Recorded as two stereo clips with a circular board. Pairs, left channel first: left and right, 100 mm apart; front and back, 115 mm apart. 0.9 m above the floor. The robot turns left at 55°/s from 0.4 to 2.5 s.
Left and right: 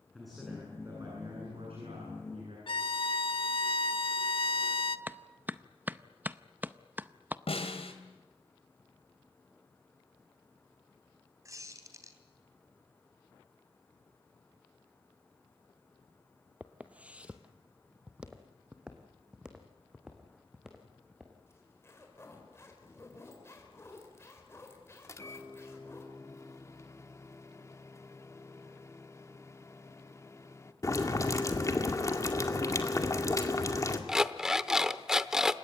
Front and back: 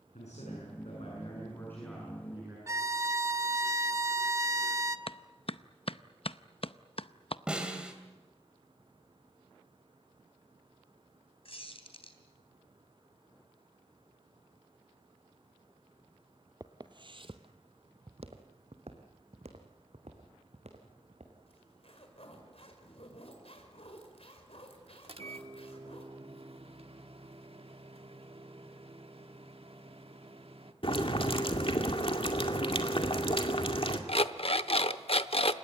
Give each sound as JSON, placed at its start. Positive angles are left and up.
{"t": 0.1, "sound": "a man speaking", "azimuth_deg": 0, "distance_m": 9.0}
{"t": 2.7, "sound": "a violin", "azimuth_deg": 115, "distance_m": 1.0}
{"t": 5.1, "sound": "a clap", "azimuth_deg": -20, "distance_m": 0.6}
{"t": 7.5, "sound": "a snare drum", "azimuth_deg": 100, "distance_m": 3.0}
{"t": 11.4, "sound": "a squeak", "azimuth_deg": -35, "distance_m": 3.0}
{"t": 16.6, "sound": "footsteps", "azimuth_deg": -155, "distance_m": 1.1}
{"t": 21.5, "sound": "a zipper", "azimuth_deg": 25, "distance_m": 4.5}
{"t": 25.0, "sound": "a microwave", "azimuth_deg": 150, "distance_m": 1.2}
{"t": 30.8, "sound": "boiling", "azimuth_deg": 35, "distance_m": 2.0}
{"t": 34.1, "sound": "an alarm clock", "azimuth_deg": -10, "distance_m": 0.8}